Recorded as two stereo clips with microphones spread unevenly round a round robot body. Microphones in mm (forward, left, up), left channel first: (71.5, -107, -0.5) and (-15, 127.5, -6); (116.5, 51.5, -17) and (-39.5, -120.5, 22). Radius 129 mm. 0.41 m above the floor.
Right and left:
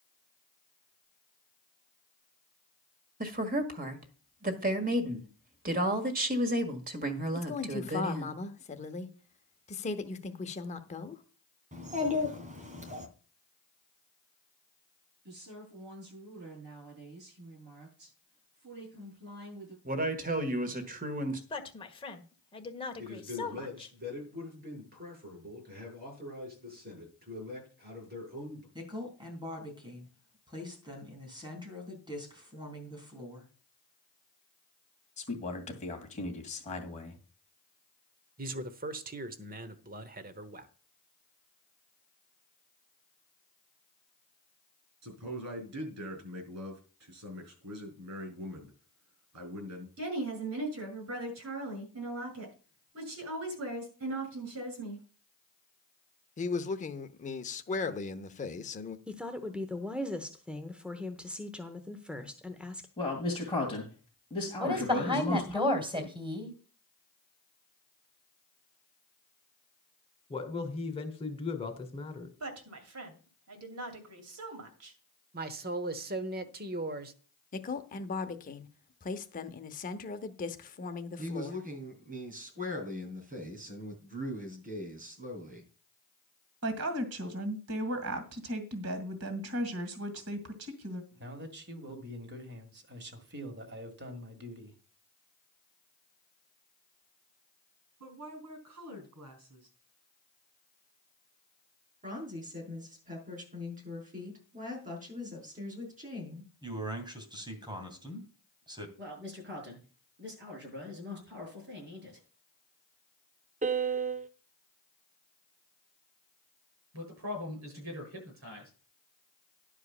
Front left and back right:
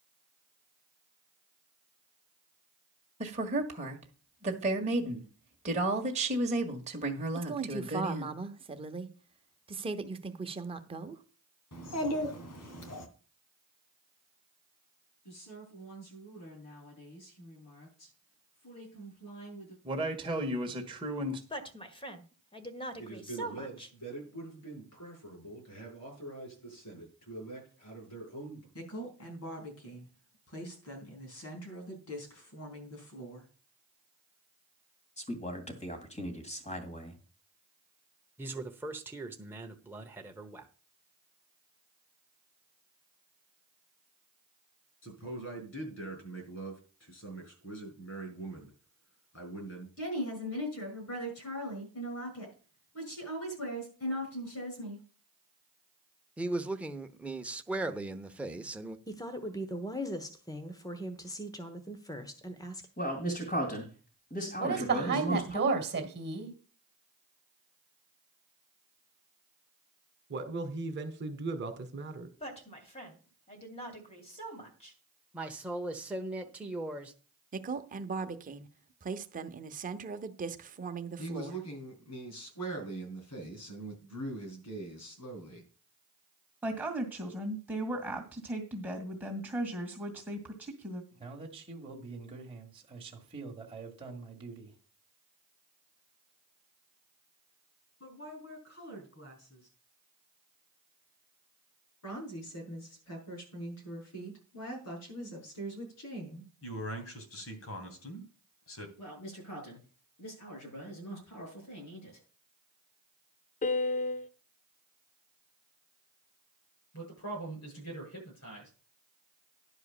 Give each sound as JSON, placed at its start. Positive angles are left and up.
{"t": 3.2, "sound": "a woman speaking", "azimuth_deg": 160, "distance_m": 1.6}
{"t": 7.3, "sound": "a woman speaking", "azimuth_deg": -75, "distance_m": 0.9}
{"t": 11.7, "sound": "a child speaking", "azimuth_deg": 50, "distance_m": 2.5}
{"t": 15.2, "sound": "a woman speaking", "azimuth_deg": 60, "distance_m": 9.0}
{"t": 19.9, "sound": "a man speaking", "azimuth_deg": 155, "distance_m": 1.5}
{"t": 21.5, "sound": "a woman speaking", "azimuth_deg": -5, "distance_m": 1.5}
{"t": 23.0, "sound": "a man speaking", "azimuth_deg": 60, "distance_m": 8.5}
{"t": 28.8, "sound": "a woman speaking", "azimuth_deg": 40, "distance_m": 4.0}
{"t": 35.2, "sound": "a man speaking", "azimuth_deg": -10, "distance_m": 2.5}
{"t": 38.4, "sound": "a man speaking", "azimuth_deg": 140, "distance_m": 1.0}
{"t": 45.0, "sound": "a man speaking", "azimuth_deg": 90, "distance_m": 5.5}
{"t": 50.0, "sound": "a woman speaking", "azimuth_deg": 80, "distance_m": 6.5}
{"t": 56.4, "sound": "a man speaking", "azimuth_deg": -35, "distance_m": 0.8}
{"t": 59.1, "sound": "a woman speaking", "azimuth_deg": 30, "distance_m": 0.9}
{"t": 63.0, "sound": "a man speaking", "azimuth_deg": 0, "distance_m": 2.5}
{"t": 64.6, "sound": "a woman speaking", "azimuth_deg": 180, "distance_m": 2.0}
{"t": 70.3, "sound": "a man speaking", "azimuth_deg": -125, "distance_m": 1.7}
{"t": 72.4, "sound": "a woman speaking", "azimuth_deg": 105, "distance_m": 2.5}
{"t": 75.3, "sound": "a woman speaking", "azimuth_deg": 135, "distance_m": 1.0}
{"t": 77.5, "sound": "a woman speaking", "azimuth_deg": -95, "distance_m": 0.9}
{"t": 81.2, "sound": "a man speaking", "azimuth_deg": 55, "distance_m": 4.0}
{"t": 86.6, "sound": "a woman speaking", "azimuth_deg": 140, "distance_m": 2.0}
{"t": 91.1, "sound": "a man speaking", "azimuth_deg": 155, "distance_m": 1.7}
{"t": 98.0, "sound": "a woman speaking", "azimuth_deg": 90, "distance_m": 5.0}
{"t": 102.0, "sound": "a woman speaking", "azimuth_deg": 50, "distance_m": 6.0}
{"t": 106.6, "sound": "a man speaking", "azimuth_deg": 40, "distance_m": 2.5}
{"t": 109.0, "sound": "a man speaking", "azimuth_deg": 65, "distance_m": 7.5}
{"t": 113.6, "sound": "a piano", "azimuth_deg": 65, "distance_m": 0.5}
{"t": 116.9, "sound": "a man speaking", "azimuth_deg": 75, "distance_m": 7.5}